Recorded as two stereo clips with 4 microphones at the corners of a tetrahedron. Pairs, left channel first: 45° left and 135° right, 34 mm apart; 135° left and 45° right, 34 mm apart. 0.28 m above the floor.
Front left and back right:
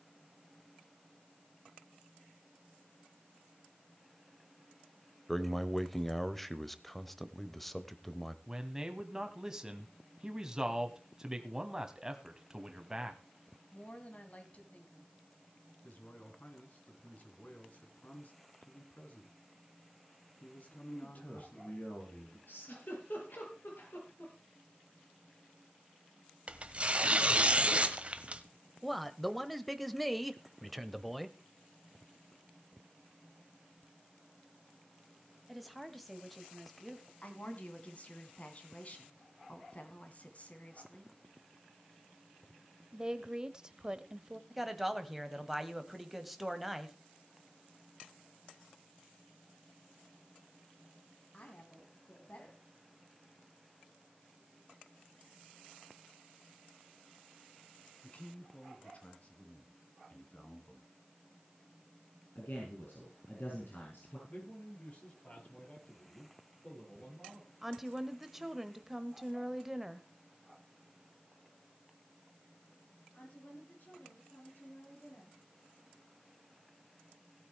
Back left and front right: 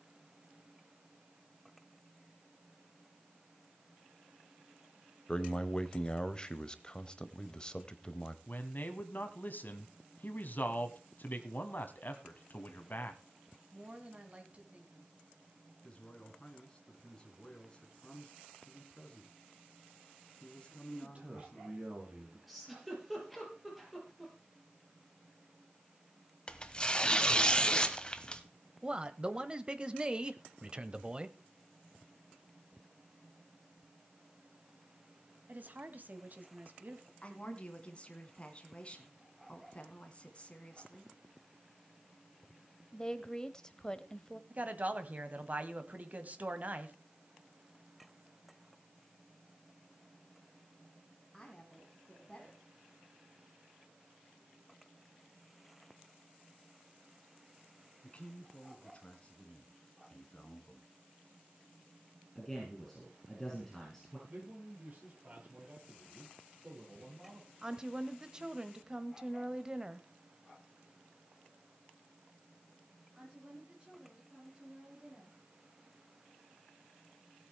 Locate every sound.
5.3 s a man speaking: 120° left, 1.0 m
8.5 s a man speaking: 155° left, 1.7 m
13.7 s a woman speaking: 5° left, 2.5 m
15.8 s a man speaking: 70° left, 2.5 m
20.9 s a man speaking: 10° left, 6 m
22.5 s a giggle: 45° left, 6 m
26.5 s tearing paper: 170° right, 1.3 m
28.8 s a man speaking: 40° right, 1.0 m
35.5 s a woman speaking: 45° right, 2 m
37.2 s a woman speaking: 80° left, 3 m
42.9 s a woman speaking: 175° right, 0.9 m
44.5 s a man speaking: 50° right, 1.7 m
51.3 s a woman speaking: 65° left, 2.5 m
58.0 s a man speaking: 85° left, 3 m
62.4 s a man speaking: 60° left, 6 m
64.3 s a man speaking: straight ahead, 7 m
67.6 s a woman speaking: 65° right, 1.1 m
73.1 s a woman speaking: 25° left, 7.5 m